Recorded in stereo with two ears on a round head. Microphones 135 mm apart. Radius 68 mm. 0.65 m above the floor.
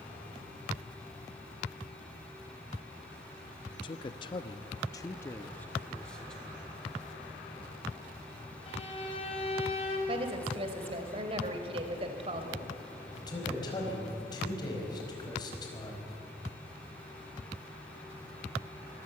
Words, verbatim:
Took a tugging two days. My visits to Missus Smith are never repeated within twelve minutes. Took a tugging two days to go six miles.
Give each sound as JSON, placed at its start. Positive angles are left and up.
{"t": 3.7, "sound": "a man speaking", "side_deg": 30, "distance_m": 0.9}
{"t": 8.7, "sound": "a violin", "side_deg": 40, "distance_m": 4.0}
{"t": 10.1, "sound": "a woman speaking", "side_deg": -35, "distance_m": 2.5}
{"t": 13.2, "sound": "a man speaking", "side_deg": 30, "distance_m": 5.0}